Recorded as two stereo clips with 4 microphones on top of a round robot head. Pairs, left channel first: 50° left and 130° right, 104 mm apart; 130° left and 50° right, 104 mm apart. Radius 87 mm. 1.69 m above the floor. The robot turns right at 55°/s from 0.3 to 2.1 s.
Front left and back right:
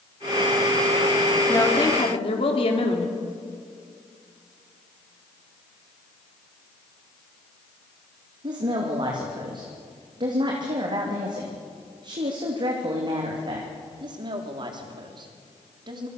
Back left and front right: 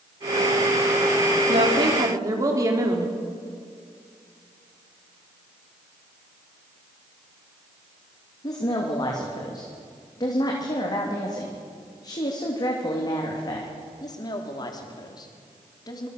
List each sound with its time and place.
1.5 s a woman speaking: 25° right, 3.5 m; by 3.1 s 10° left, 3.5 m
8.4 s a woman speaking: 175° right, 3 m
14.0 s a woman speaking: straight behind, 3.5 m